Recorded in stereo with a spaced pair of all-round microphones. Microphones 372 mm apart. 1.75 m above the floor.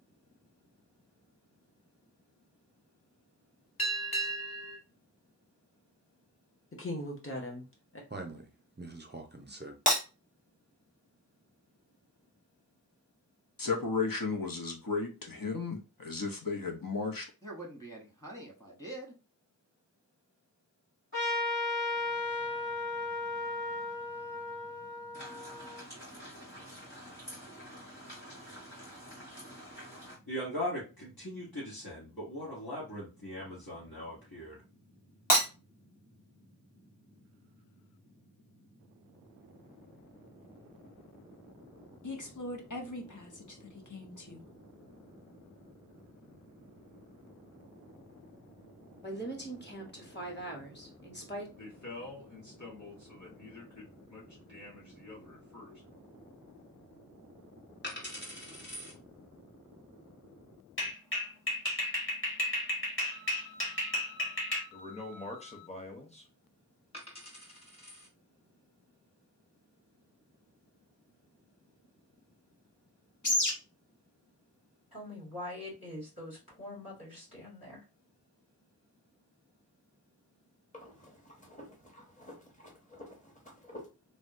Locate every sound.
3.8 s a bell: 80° left, 0.8 m
6.7 s a woman speaking: 35° left (ahead or behind), 0.9 m
8.1 s a man speaking: 30° right (ahead or behind), 0.5 m
9.9 s breaking glass: 20° left (ahead or behind), 1.0 m
13.6 s a man speaking: 65° left (ahead or behind), 0.8 m
17.4 s a man speaking: 10° left (ahead or behind), 1.0 m
21.1 s a trumpet: 30° left (ahead or behind), 2 m
25.1 s frying: 30° left (ahead or behind), 2.5 m
30.3 s a man speaking: 70° left (ahead or behind), 1.2 m
35.3 s breaking glass: 55° left (ahead or behind), 1.4 m
42.0 s a woman speaking: 55° left (ahead or behind), 0.7 m
49.0 s a woman speaking: 30° left (ahead or behind), 0.9 m
51.6 s a man speaking: 50° left (ahead or behind), 1.7 m
57.8 s a dropped coin: 30° left (ahead or behind), 1.2 m
60.8 s a clap: 30° left (ahead or behind), 1.5 m
64.7 s a man speaking: 15° left (ahead or behind), 0.8 m
66.9 s a dropped coin: 15° left (ahead or behind), 1.2 m
73.2 s a bird: 55° left (ahead or behind), 0.9 m
74.9 s a woman speaking: 65° left (ahead or behind), 2.5 m
80.7 s breathing: 20° left (ahead or behind), 0.9 m